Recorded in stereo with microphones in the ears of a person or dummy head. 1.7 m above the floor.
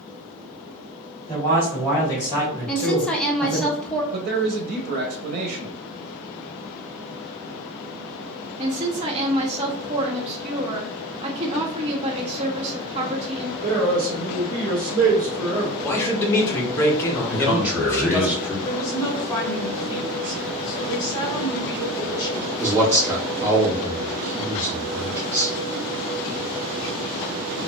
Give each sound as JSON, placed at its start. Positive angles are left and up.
{"t": 1.3, "sound": "a man speaking", "side_deg": 20, "distance_m": 1.9}
{"t": 2.7, "sound": "a woman speaking", "side_deg": 5, "distance_m": 0.8}
{"t": 4.1, "sound": "a man speaking", "side_deg": -50, "distance_m": 0.6}
{"t": 8.6, "sound": "a woman speaking", "side_deg": -35, "distance_m": 0.9}
{"t": 13.6, "sound": "a man speaking", "side_deg": -35, "distance_m": 0.8}
{"t": 15.8, "sound": "a man speaking", "side_deg": 15, "distance_m": 0.9}
{"t": 17.3, "sound": "a man speaking", "side_deg": -10, "distance_m": 1.3}
{"t": 18.6, "sound": "a woman speaking", "side_deg": 25, "distance_m": 1.1}
{"t": 22.6, "sound": "a man speaking", "side_deg": -20, "distance_m": 0.8}